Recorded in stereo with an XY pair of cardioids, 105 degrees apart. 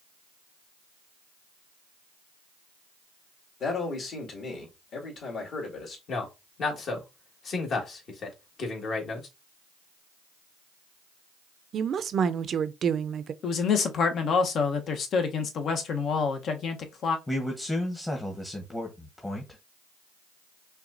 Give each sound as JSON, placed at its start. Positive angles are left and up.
{"t": 3.6, "sound": "a man speaking", "azimuth_deg": 55, "distance_m": 2.0}
{"t": 6.1, "sound": "a man speaking", "azimuth_deg": 55, "distance_m": 1.7}
{"t": 11.7, "sound": "a woman speaking", "azimuth_deg": -55, "distance_m": 0.5}
{"t": 13.4, "sound": "a man speaking", "azimuth_deg": 60, "distance_m": 0.9}
{"t": 17.3, "sound": "a man speaking", "azimuth_deg": 15, "distance_m": 1.0}